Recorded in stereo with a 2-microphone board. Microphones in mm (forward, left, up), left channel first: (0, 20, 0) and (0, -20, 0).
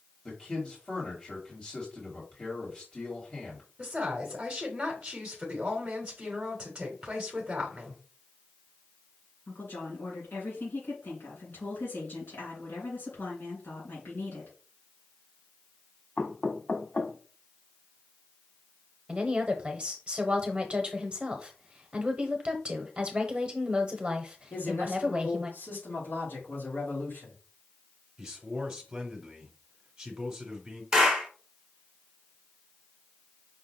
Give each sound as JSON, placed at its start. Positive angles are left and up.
{"t": 0.2, "sound": "a man speaking", "side_deg": 25, "distance_m": 1.5}
{"t": 3.8, "sound": "a woman speaking", "side_deg": -15, "distance_m": 1.3}
{"t": 9.5, "sound": "a woman speaking", "side_deg": 60, "distance_m": 3.0}
{"t": 16.2, "sound": "knocking", "side_deg": 35, "distance_m": 1.2}
{"t": 19.1, "sound": "a woman speaking", "side_deg": -30, "distance_m": 1.0}
{"t": 24.5, "sound": "a man speaking", "side_deg": 60, "distance_m": 3.5}
{"t": 28.2, "sound": "a man speaking", "side_deg": -15, "distance_m": 1.5}
{"t": 30.9, "sound": "a clap", "side_deg": -15, "distance_m": 2.0}